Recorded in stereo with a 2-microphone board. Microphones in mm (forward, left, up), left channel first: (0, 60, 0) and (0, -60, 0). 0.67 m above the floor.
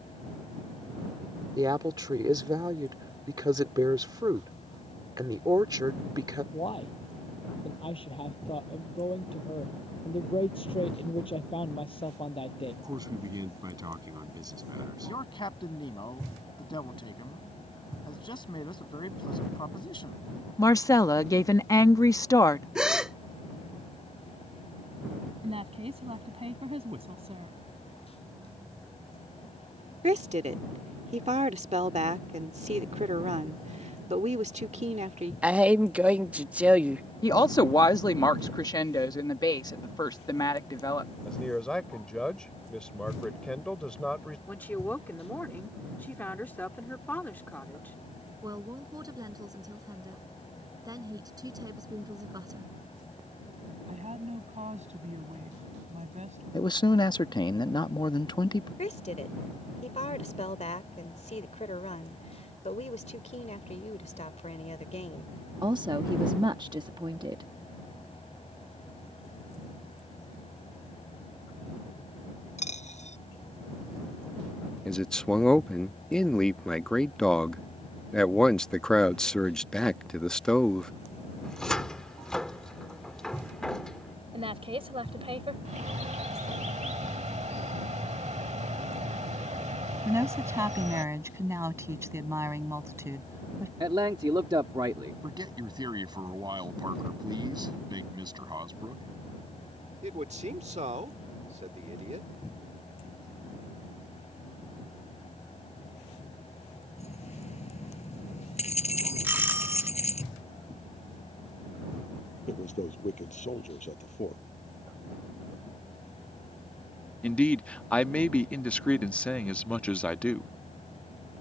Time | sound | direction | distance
1.6 | a woman speaking | 35° right (ahead or behind) | ?
6.5 | a man speaking | 50° left (ahead or behind) | ?
12.8 | a man speaking | 35° right (ahead or behind) | ?
15.1 | a man speaking | 40° left (ahead or behind) | ?
20.6 | a woman speaking | 30° left (ahead or behind) | ?
22.8 | a gasp | 5° right (ahead or behind) | ?
25.4 | a woman speaking | 55° right (ahead or behind) | ?
30.0 | a woman speaking | 70° right (ahead or behind) | ?
35.4 | a man speaking | 10° right (ahead or behind) | ?
37.2 | a woman speaking | 35° left (ahead or behind) | ?
41.2 | a man speaking | 5° left (ahead or behind) | ?
44.5 | a woman speaking | 15° left (ahead or behind) | ?
48.4 | a woman speaking | 30° right (ahead or behind) | ?
53.9 | a woman speaking | 75° right (ahead or behind) | ?
56.5 | a man speaking | 35° left (ahead or behind) | ?
58.8 | a woman speaking | 65° left (ahead or behind) | ?
65.6 | a woman speaking | 40° right (ahead or behind) | ?
72.6 | a dropped coin | 70° left (ahead or behind) | ?
74.8 | a man speaking | 5° left (ahead or behind) | ?
81.4 | a cupboard door | 5° left (ahead or behind) | ?
84.3 | a woman speaking | 50° right (ahead or behind) | ?
85.7 | a bird | 70° right (ahead or behind) | ?
90.0 | a woman speaking | 25° right (ahead or behind) | ?
93.8 | a man speaking | 35° right (ahead or behind) | ?
95.2 | a man speaking | 35° right (ahead or behind) | ?
100.0 | a man speaking | 70° right (ahead or behind) | ?
107.0 | keys jangling | 65° left (ahead or behind) | ?
109.2 | a doorbell | 15° right (ahead or behind) | ?
112.5 | a man speaking | 85° left | ?
117.2 | a man speaking | 10° left (ahead or behind) | ?